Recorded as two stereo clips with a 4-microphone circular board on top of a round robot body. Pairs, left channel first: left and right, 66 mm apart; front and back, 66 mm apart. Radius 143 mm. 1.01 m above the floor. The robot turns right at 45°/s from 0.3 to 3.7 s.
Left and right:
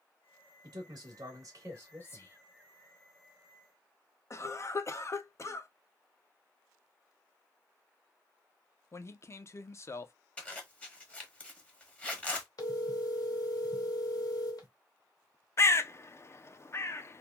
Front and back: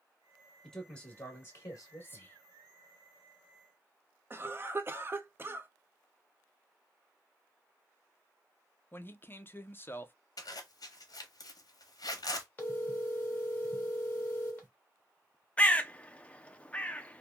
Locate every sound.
0.6 s a man speaking: 85° right, 1.3 m; by 2.3 s 10° right, 1.3 m
2.0 s whispering: 40° left, 1.3 m; by 2.4 s 60° left, 1.3 m
4.3 s a cough: 130° left, 0.6 m
8.9 s a man speaking: 50° left, 0.6 m
10.4 s a zipper: 20° left, 1.0 m
12.6 s a phone ringing: 65° left, 1.3 m
15.6 s a bird: 65° left, 0.6 m